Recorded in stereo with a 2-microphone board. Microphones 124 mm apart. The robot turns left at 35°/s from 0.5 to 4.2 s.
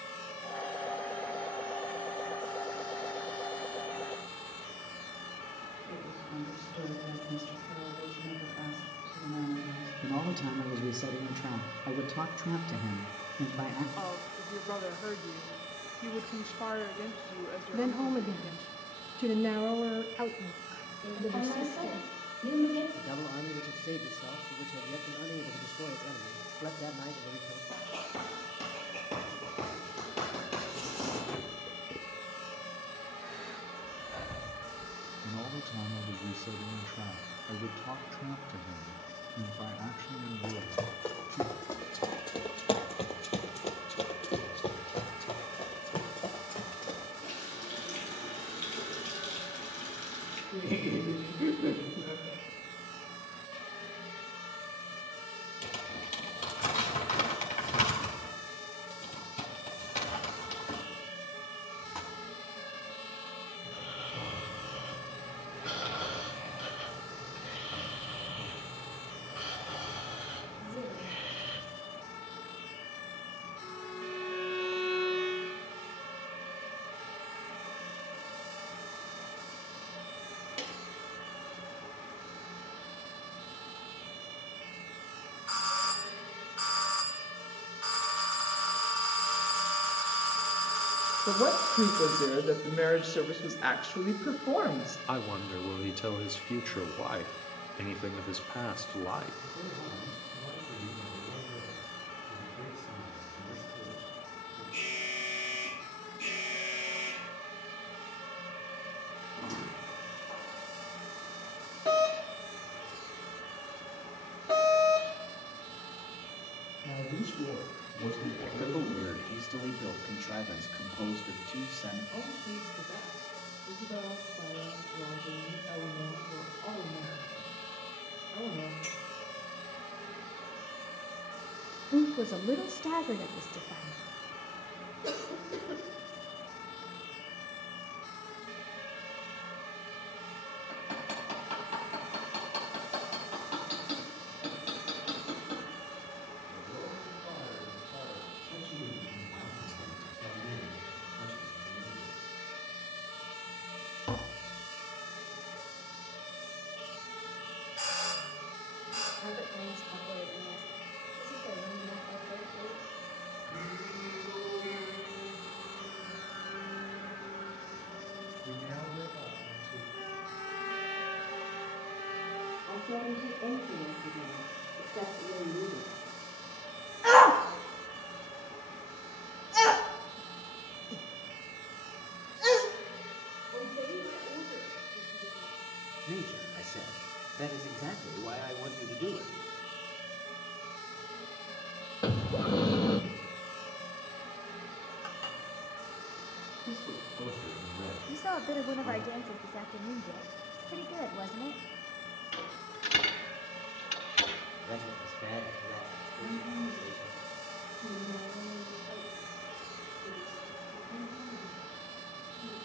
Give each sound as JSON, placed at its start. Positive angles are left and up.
{"t": 5.9, "sound": "a woman speaking", "side_deg": -65, "distance_m": 5.0}
{"t": 10.0, "sound": "a man speaking", "side_deg": -30, "distance_m": 0.9}
{"t": 14.0, "sound": "a woman speaking", "side_deg": 10, "distance_m": 0.6}
{"t": 17.7, "sound": "a woman speaking", "side_deg": -10, "distance_m": 0.8}
{"t": 21.0, "sound": "a woman speaking", "side_deg": -55, "distance_m": 3.5}
{"t": 22.9, "sound": "a man speaking", "side_deg": 35, "distance_m": 0.8}
{"t": 27.7, "sound": "writing", "side_deg": -60, "distance_m": 6.5}
{"t": 31.3, "sound": "breathing", "side_deg": 5, "distance_m": 0.8}
{"t": 35.2, "sound": "a man speaking", "side_deg": -20, "distance_m": 0.7}
{"t": 40.4, "sound": "running footsteps", "side_deg": 5, "distance_m": 2.0}
{"t": 47.2, "sound": "a running tap", "side_deg": -75, "distance_m": 2.5}
{"t": 50.5, "sound": "laughter", "side_deg": -50, "distance_m": 1.2}
{"t": 55.6, "sound": "crumpling", "side_deg": 80, "distance_m": 2.0}
{"t": 61.8, "sound": "tearing paper", "side_deg": -10, "distance_m": 4.5}
{"t": 63.6, "sound": "snoring", "side_deg": -10, "distance_m": 3.0}
{"t": 70.6, "sound": "a woman speaking", "side_deg": -25, "distance_m": 5.5}
{"t": 73.6, "sound": "a violin", "side_deg": 0, "distance_m": 1.1}
{"t": 80.6, "sound": "a snare drum", "side_deg": -50, "distance_m": 2.0}
{"t": 85.5, "sound": "a doorbell", "side_deg": -15, "distance_m": 4.5}
{"t": 91.3, "sound": "a woman speaking", "side_deg": 0, "distance_m": 1.1}
{"t": 95.1, "sound": "a man speaking", "side_deg": 10, "distance_m": 0.7}
{"t": 99.4, "sound": "a man speaking", "side_deg": -80, "distance_m": 5.0}
{"t": 104.7, "sound": "an alarm", "side_deg": -65, "distance_m": 4.0}
{"t": 109.3, "sound": "a squeak", "side_deg": -75, "distance_m": 4.0}
{"t": 111.8, "sound": "a doorbell", "side_deg": -40, "distance_m": 2.0}
{"t": 116.8, "sound": "a man speaking", "side_deg": 65, "distance_m": 2.0}
{"t": 118.3, "sound": "a man speaking", "side_deg": 0, "distance_m": 1.6}
{"t": 122.1, "sound": "a woman speaking", "side_deg": 10, "distance_m": 2.5}
{"t": 128.8, "sound": "a clink", "side_deg": -20, "distance_m": 6.0}
{"t": 131.9, "sound": "a woman speaking", "side_deg": 10, "distance_m": 0.8}
{"t": 135.0, "sound": "a cough", "side_deg": -30, "distance_m": 3.0}
{"t": 140.7, "sound": "hammering", "side_deg": -65, "distance_m": 4.0}
{"t": 146.5, "sound": "a man speaking", "side_deg": -80, "distance_m": 5.5}
{"t": 148.4, "sound": "a man speaking", "side_deg": -45, "distance_m": 5.0}
{"t": 154.1, "sound": "tapping", "side_deg": 35, "distance_m": 0.5}
{"t": 157.8, "sound": "a doorbell", "side_deg": -75, "distance_m": 4.0}
{"t": 159.2, "sound": "a woman speaking", "side_deg": -20, "distance_m": 2.5}
{"t": 163.4, "sound": "singing", "side_deg": -45, "distance_m": 5.5}
{"t": 168.4, "sound": "a man speaking", "side_deg": -20, "distance_m": 4.0}
{"t": 169.9, "sound": "a trumpet", "side_deg": -70, "distance_m": 2.5}
{"t": 172.7, "sound": "a woman speaking", "side_deg": -55, "distance_m": 2.0}
{"t": 177.0, "sound": "a shout", "side_deg": 0, "distance_m": 0.8}
{"t": 183.5, "sound": "a woman speaking", "side_deg": -75, "distance_m": 2.0}
{"t": 186.1, "sound": "a man speaking", "side_deg": -20, "distance_m": 1.4}
{"t": 192.0, "sound": "breathing", "side_deg": 30, "distance_m": 0.7}
{"t": 195.0, "sound": "dishes clattering", "side_deg": -20, "distance_m": 1.2}
{"t": 196.7, "sound": "a man speaking", "side_deg": -30, "distance_m": 6.5}
{"t": 198.1, "sound": "a woman speaking", "side_deg": 25, "distance_m": 0.7}
{"t": 202.3, "sound": "a dropped coin", "side_deg": 65, "distance_m": 3.0}
{"t": 204.6, "sound": "a man speaking", "side_deg": -30, "distance_m": 2.5}
{"t": 206.2, "sound": "a woman speaking", "side_deg": -60, "distance_m": 2.0}
{"t": 210.8, "sound": "a woman speaking", "side_deg": -65, "distance_m": 6.0}